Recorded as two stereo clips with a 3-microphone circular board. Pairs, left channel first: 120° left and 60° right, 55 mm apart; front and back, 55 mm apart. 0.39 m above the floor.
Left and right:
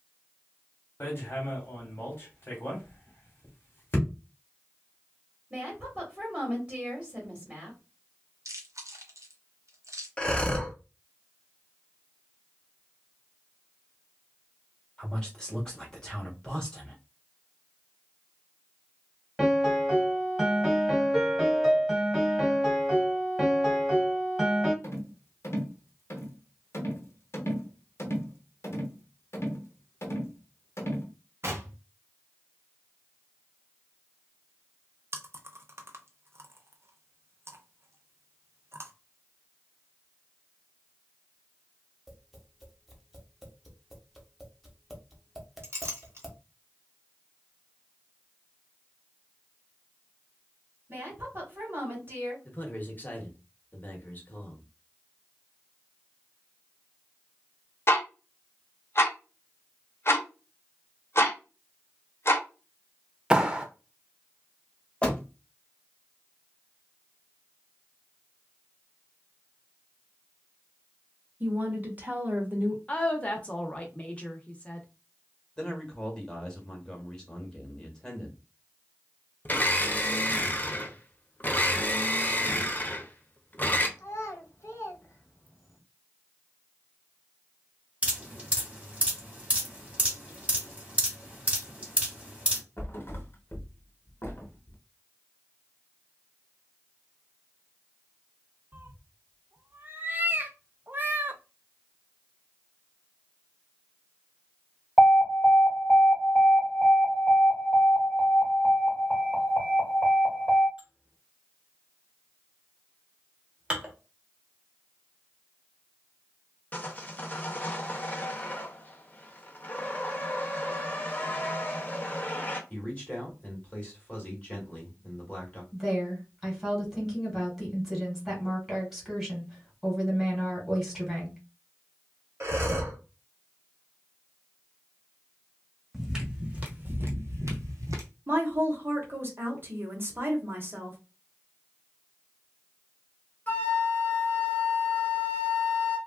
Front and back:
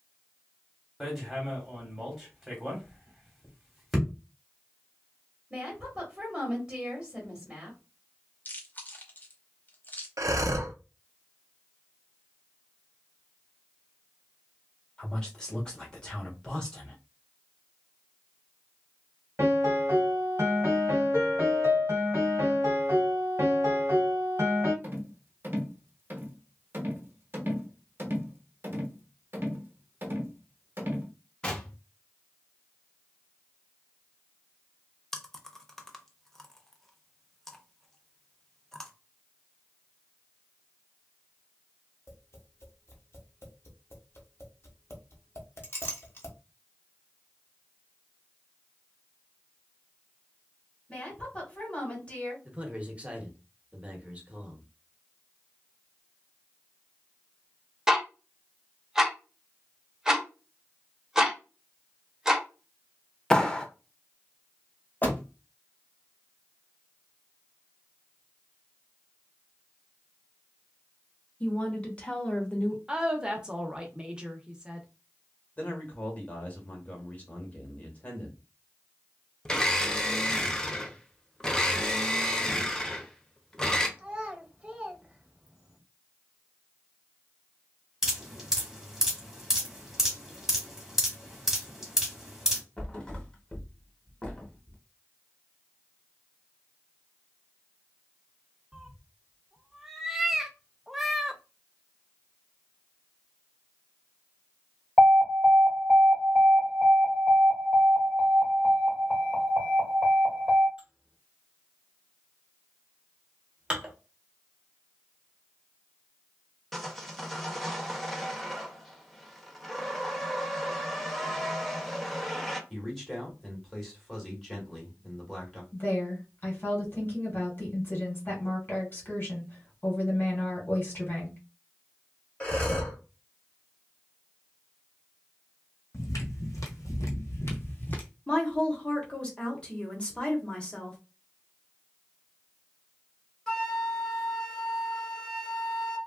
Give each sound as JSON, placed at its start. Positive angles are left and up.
{"t": 1.0, "sound": "hammering", "azimuth_deg": 90, "distance_m": 1.4}
{"t": 5.5, "sound": "a woman speaking", "azimuth_deg": -110, "distance_m": 1.5}
{"t": 8.4, "sound": "chewing", "azimuth_deg": -55, "distance_m": 0.8}
{"t": 10.2, "sound": "breathing", "azimuth_deg": -170, "distance_m": 0.5}
{"t": 15.0, "sound": "a man speaking", "azimuth_deg": 55, "distance_m": 1.5}
{"t": 19.4, "sound": "a piano", "azimuth_deg": -145, "distance_m": 1.2}
{"t": 24.8, "sound": "a rattle", "azimuth_deg": 140, "distance_m": 0.8}
{"t": 31.4, "sound": "knocking", "azimuth_deg": -70, "distance_m": 0.9}
{"t": 35.1, "sound": "chewing", "azimuth_deg": -80, "distance_m": 0.5}
{"t": 42.1, "sound": "tapping", "azimuth_deg": 30, "distance_m": 1.0}
{"t": 45.6, "sound": "a clink", "azimuth_deg": -35, "distance_m": 1.2}
{"t": 50.9, "sound": "a woman speaking", "azimuth_deg": -55, "distance_m": 1.8}
{"t": 52.5, "sound": "a man speaking", "azimuth_deg": 135, "distance_m": 0.9}
{"t": 57.9, "sound": "ticking", "azimuth_deg": 100, "distance_m": 0.7}
{"t": 63.3, "sound": "a clap", "azimuth_deg": -40, "distance_m": 0.6}
{"t": 65.0, "sound": "a door slam", "azimuth_deg": 50, "distance_m": 1.0}
{"t": 71.4, "sound": "a woman speaking", "azimuth_deg": -50, "distance_m": 0.9}
{"t": 72.9, "sound": "a woman speaking", "azimuth_deg": 130, "distance_m": 0.8}
{"t": 75.6, "sound": "a man speaking", "azimuth_deg": 45, "distance_m": 1.2}
{"t": 79.5, "sound": "a blender", "azimuth_deg": 70, "distance_m": 0.6}
{"t": 84.0, "sound": "a child speaking", "azimuth_deg": 110, "distance_m": 1.2}
{"t": 88.0, "sound": "dripping", "azimuth_deg": -100, "distance_m": 1.6}
{"t": 92.8, "sound": "a thud", "azimuth_deg": 70, "distance_m": 0.8}
{"t": 98.7, "sound": "a cat meowing", "azimuth_deg": -95, "distance_m": 0.5}
{"t": 105.0, "sound": "an alarm", "azimuth_deg": -110, "distance_m": 1.4}
{"t": 110.8, "sound": "dishes clattering", "azimuth_deg": -115, "distance_m": 0.9}
{"t": 116.7, "sound": "sawing", "azimuth_deg": 85, "distance_m": 0.7}
{"t": 122.7, "sound": "a man speaking", "azimuth_deg": 80, "distance_m": 1.4}
{"t": 125.7, "sound": "a woman speaking", "azimuth_deg": 20, "distance_m": 1.8}
{"t": 132.4, "sound": "breathing", "azimuth_deg": -55, "distance_m": 1.4}
{"t": 135.9, "sound": "footsteps", "azimuth_deg": 25, "distance_m": 1.3}
{"t": 138.3, "sound": "a woman speaking", "azimuth_deg": -60, "distance_m": 1.1}
{"t": 143.5, "sound": "a flute", "azimuth_deg": 70, "distance_m": 0.8}